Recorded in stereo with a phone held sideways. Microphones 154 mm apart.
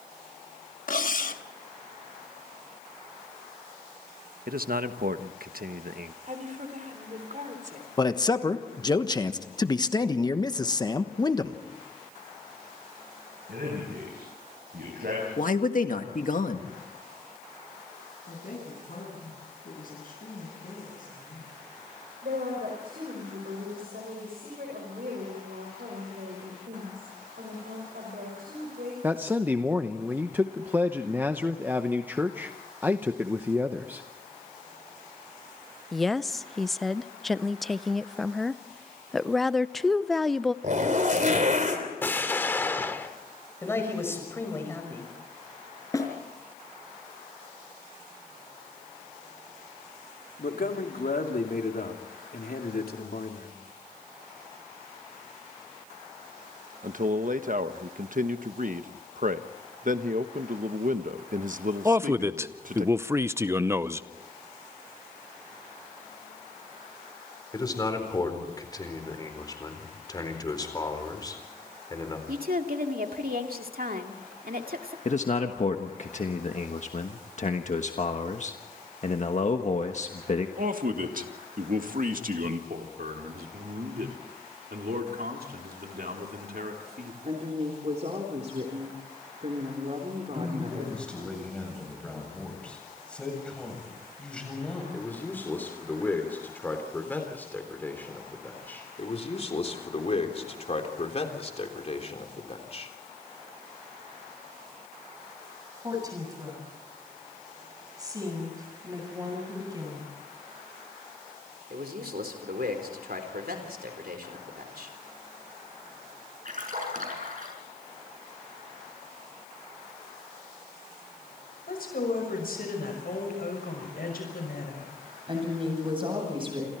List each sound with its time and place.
0.9 s cutlery clinking: 60° left (ahead or behind), 0.8 m
4.5 s a man speaking: 70° right (ahead or behind), 1.1 m
6.2 s a woman speaking: 55° right (ahead or behind), 3.5 m
8.0 s a man speaking: 25° left (ahead or behind), 1.2 m
13.5 s a man speaking: 85° right, 8.5 m
15.4 s a man speaking: 60° left (ahead or behind), 1.7 m
18.3 s a woman speaking: 60° left (ahead or behind), 10 m
22.2 s a woman speaking: 75° right (ahead or behind), 6 m
29.0 s a man speaking: 15° right (ahead or behind), 0.9 m
35.9 s a woman speaking: centre (ahead or behind), 0.5 m
40.6 s a zipper: 55° right (ahead or behind), 3 m
42.0 s an explosion: 15° left (ahead or behind), 1.4 m
43.6 s a man speaking: 15° left (ahead or behind), 6 m
45.9 s a snare drum: 20° left (ahead or behind), 4.5 m
50.4 s a man speaking: 75° left (ahead or behind), 3 m
56.8 s a man speaking: 60° right (ahead or behind), 1.1 m
61.9 s a man speaking: 15° right (ahead or behind), 0.6 m
67.5 s a man speaking: 25° left (ahead or behind), 4 m
72.3 s a woman speaking: 70° right (ahead or behind), 2 m
75.0 s a man speaking: 50° left (ahead or behind), 1.3 m
80.6 s a man speaking: 65° right (ahead or behind), 2 m
82.7 s a man speaking: 80° right, 3 m
87.2 s a woman speaking: 45° right (ahead or behind), 3.5 m
90.3 s a man speaking: 5° left (ahead or behind), 8 m
94.9 s a man speaking: 10° left (ahead or behind), 3 m
99.0 s a man speaking: 45° left (ahead or behind), 3.5 m
105.8 s a woman speaking: 25° right (ahead or behind), 6 m
111.7 s a man speaking: 80° right, 4 m
116.5 s a splash: 60° right (ahead or behind), 7 m
121.7 s a woman speaking: 75° left (ahead or behind), 6 m
125.3 s a woman speaking: 35° right (ahead or behind), 9 m